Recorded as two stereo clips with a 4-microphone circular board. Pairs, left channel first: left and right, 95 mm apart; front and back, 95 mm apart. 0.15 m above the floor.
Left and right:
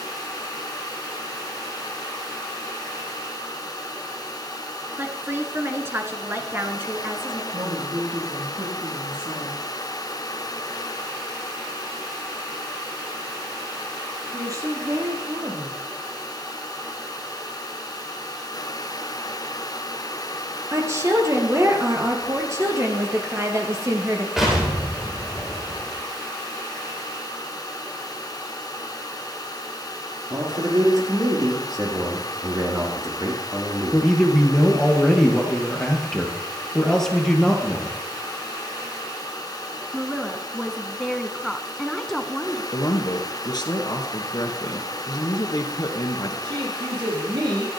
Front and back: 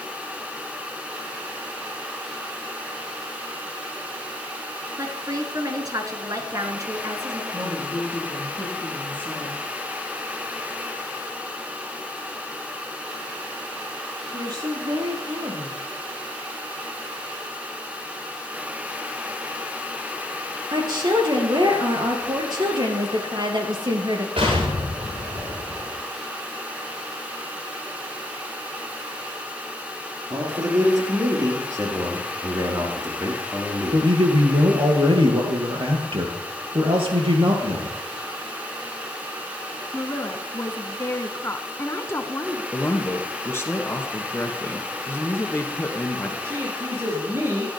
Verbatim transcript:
But free from any touch of light gallantry as his nickname. You're so very ill. Our children, where are our poor children? Was the cry that was soon heard of. All for the good of the community, said one, and ran off with a great pile of meat. But either we know already what we are after, or else we do not know. Marilla was very cross, and I don't wonder. The longboat, which lay off correctly, was immediately put in by the... She accuses me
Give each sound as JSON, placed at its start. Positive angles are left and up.
{"t": 5.0, "sound": "a woman speaking", "azimuth_deg": -145, "distance_m": 1.7}
{"t": 7.5, "sound": "a woman speaking", "azimuth_deg": -115, "distance_m": 4.5}
{"t": 14.3, "sound": "a woman speaking", "azimuth_deg": -140, "distance_m": 4.5}
{"t": 20.7, "sound": "a woman speaking", "azimuth_deg": -145, "distance_m": 3.0}
{"t": 24.4, "sound": "an explosion", "azimuth_deg": -175, "distance_m": 9.0}
{"t": 30.3, "sound": "a man speaking", "azimuth_deg": -130, "distance_m": 4.0}
{"t": 33.9, "sound": "a man speaking", "azimuth_deg": 175, "distance_m": 3.0}
{"t": 39.9, "sound": "a woman speaking", "azimuth_deg": 5, "distance_m": 1.2}
{"t": 42.7, "sound": "a man speaking", "azimuth_deg": 60, "distance_m": 2.0}
{"t": 46.4, "sound": "a man speaking", "azimuth_deg": -120, "distance_m": 5.5}